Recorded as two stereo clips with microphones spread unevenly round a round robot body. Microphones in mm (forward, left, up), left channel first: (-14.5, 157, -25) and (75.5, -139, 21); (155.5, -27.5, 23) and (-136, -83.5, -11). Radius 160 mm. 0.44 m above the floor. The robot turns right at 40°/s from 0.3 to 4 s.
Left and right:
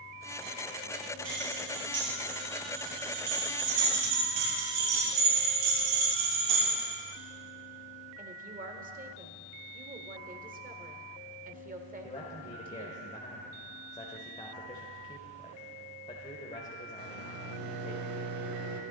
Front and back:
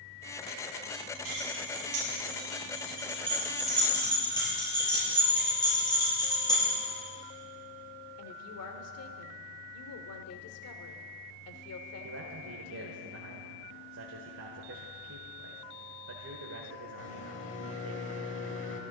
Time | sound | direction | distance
1.2 | keys jangling | 175° right | 7 m
8.2 | a woman speaking | 10° right | 1.6 m
12.0 | a man speaking | 175° left | 1.4 m
17.0 | a microwave | 40° right | 2 m